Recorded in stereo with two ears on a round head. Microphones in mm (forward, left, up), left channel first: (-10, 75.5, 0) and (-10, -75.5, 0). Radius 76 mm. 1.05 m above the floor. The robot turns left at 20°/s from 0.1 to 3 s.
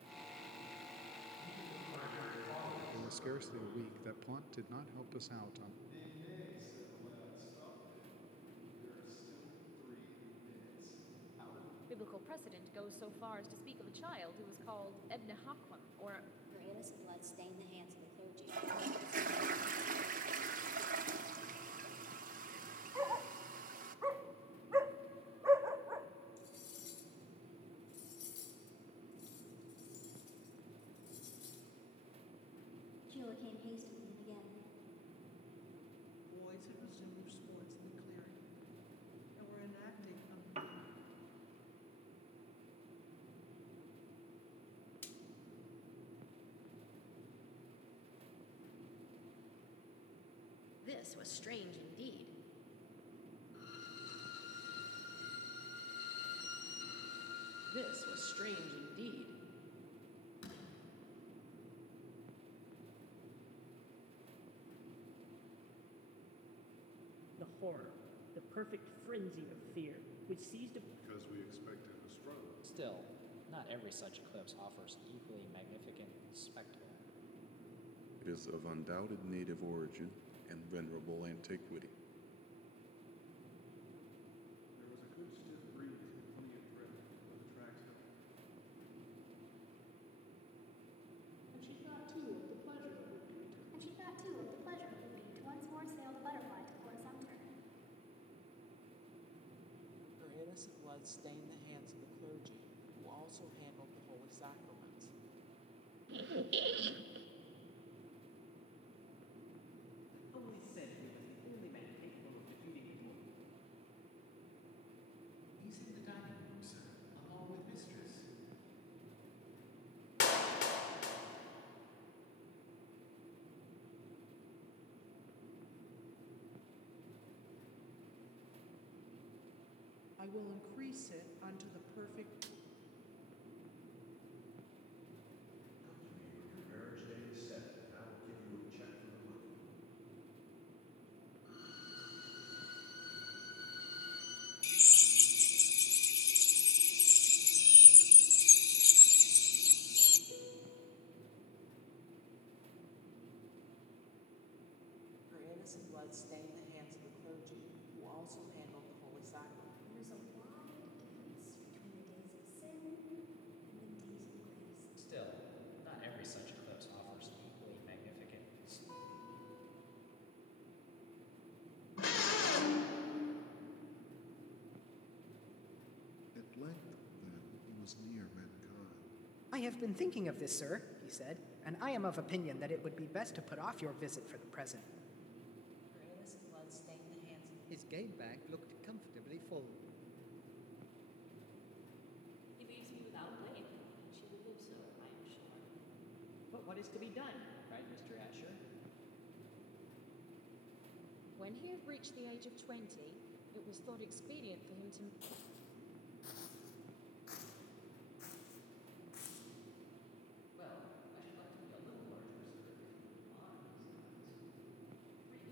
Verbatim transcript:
In the scarcely a week, that plot did not help us out on biblical precedent goes so far as to speak of a child who was called Ebne Hakwam, or her innocent blood stained the hands of the clergy. Sheila came hastily in again. Boys had resumed their sports in the clearing and were enacting a This was strange indeed. This was strange indeed. The horror, the perfect frenzy of fear, which seized a... Because we expected a struggle. Still, not every such eclipse offers an equally magnificent spectacle. It is of undoubted native origin and venerable antiquity. There was a good stiff breeze and plenty of breath when the tracks held. And she thought too of the pleasure it would be to and she thought too of the pleasure it would be to once more sail the Butterfly to Port Sumter. Her innocent blood stained the hands of the clergy, who also handled the holy sacraments. Always said he was the only man capable of defeating a woman. He's in the dining room, sir, along with Mistress. I will increase it unto the perfect. Your marriage day is set, and I will give you a check for the money. Her innocent blood stained the hands of the clergy, who also handled the holy sacrament. There's a wide difference between the days of sin and the days of grace. Still, not every such eclipse offers an equally magnificent. At length, then, he was near mankind. I have been thinking of this, sir, he said, and I am of opinion that it would be best to put off your visit for the present. Her innocent blood stained the hands of his game bag looked comfortably full. He leaves me without blame. She will live so, I am sure. But what is to be done? Cried Mister Asher. When he had reached the age of twenty, it was thought expedient for him to...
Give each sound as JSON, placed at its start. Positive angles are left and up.
{"t": 1.4, "sound": "a man speaking", "azimuth_deg": 35, "distance_m": 6.5}
{"t": 2.9, "sound": "a man speaking", "side_deg": -60, "distance_m": 0.5}
{"t": 5.8, "sound": "a man speaking", "side_deg": 10, "distance_m": 8.5}
{"t": 11.9, "sound": "a woman speaking", "side_deg": -10, "distance_m": 0.8}
{"t": 16.5, "sound": "a woman speaking", "side_deg": -45, "distance_m": 1.7}
{"t": 18.5, "sound": "a toilet flushing", "side_deg": -50, "distance_m": 0.7}
{"t": 22.9, "sound": "a dog barking", "side_deg": -15, "distance_m": 0.5}
{"t": 26.4, "sound": "cutlery clinking", "side_deg": 80, "distance_m": 2.5}
{"t": 33.1, "sound": "a woman speaking", "side_deg": 10, "distance_m": 3.0}
{"t": 36.2, "sound": "a woman speaking", "side_deg": 75, "distance_m": 2.5}
{"t": 40.5, "sound": "a piano", "side_deg": -40, "distance_m": 1.1}
{"t": 45.0, "sound": "frying", "side_deg": 10, "distance_m": 0.7}
{"t": 50.8, "sound": "a woman speaking", "side_deg": 75, "distance_m": 1.4}
{"t": 53.5, "sound": "a violin", "side_deg": 75, "distance_m": 3.5}
{"t": 57.7, "sound": "a woman speaking", "side_deg": -30, "distance_m": 1.7}
{"t": 60.4, "sound": "a door slam", "side_deg": 75, "distance_m": 6.5}
{"t": 67.4, "sound": "a man speaking", "side_deg": -50, "distance_m": 0.6}
{"t": 71.0, "sound": "a man speaking", "side_deg": 80, "distance_m": 2.5}
{"t": 72.6, "sound": "a man speaking", "side_deg": -30, "distance_m": 1.1}
{"t": 78.2, "sound": "a man speaking", "side_deg": -55, "distance_m": 0.6}
{"t": 84.8, "sound": "a man speaking", "side_deg": 70, "distance_m": 1.9}
{"t": 91.5, "sound": "a woman speaking", "side_deg": -30, "distance_m": 3.0}
{"t": 93.7, "sound": "a woman speaking", "side_deg": -15, "distance_m": 3.5}
{"t": 100.2, "sound": "a woman speaking", "side_deg": -25, "distance_m": 1.1}
{"t": 106.1, "sound": "a squeak", "side_deg": -70, "distance_m": 0.6}
{"t": 110.1, "sound": "a man speaking", "side_deg": 50, "distance_m": 2.5}
{"t": 115.6, "sound": "a man speaking", "side_deg": 60, "distance_m": 7.5}
{"t": 120.2, "sound": "a clap", "side_deg": 75, "distance_m": 3.5}
{"t": 130.2, "sound": "a woman speaking", "side_deg": -50, "distance_m": 1.4}
{"t": 132.4, "sound": "a snare drum", "side_deg": -65, "distance_m": 0.6}
{"t": 135.8, "sound": "a man speaking", "side_deg": -5, "distance_m": 6.0}
{"t": 141.4, "sound": "a violin", "side_deg": 25, "distance_m": 4.5}
{"t": 144.6, "sound": "a drill", "side_deg": 20, "distance_m": 0.6}
{"t": 150.3, "sound": "a piano", "side_deg": -60, "distance_m": 1.0}
{"t": 155.3, "sound": "a woman speaking", "side_deg": -20, "distance_m": 2.5}
{"t": 159.8, "sound": "a woman speaking", "side_deg": 0, "distance_m": 6.5}
{"t": 165.0, "sound": "a man speaking", "side_deg": 65, "distance_m": 5.0}
{"t": 168.9, "sound": "a guitar", "side_deg": 20, "distance_m": 5.0}
{"t": 172.0, "sound": "a scream", "side_deg": 80, "distance_m": 3.5}
{"t": 176.3, "sound": "a man speaking", "side_deg": 60, "distance_m": 1.2}
{"t": 179.5, "sound": "a man speaking", "side_deg": -5, "distance_m": 0.9}
{"t": 185.9, "sound": "a woman speaking", "side_deg": 0, "distance_m": 4.5}
{"t": 187.7, "sound": "a man speaking", "side_deg": -55, "distance_m": 0.7}
{"t": 192.6, "sound": "a woman speaking", "side_deg": 45, "distance_m": 3.5}
{"t": 196.5, "sound": "a man speaking", "side_deg": 40, "distance_m": 1.4}
{"t": 201.4, "sound": "a man speaking", "side_deg": -25, "distance_m": 0.9}
{"t": 205.2, "sound": "footsteps", "side_deg": 45, "distance_m": 1.4}
{"t": 210.6, "sound": "a man speaking", "side_deg": 30, "distance_m": 4.5}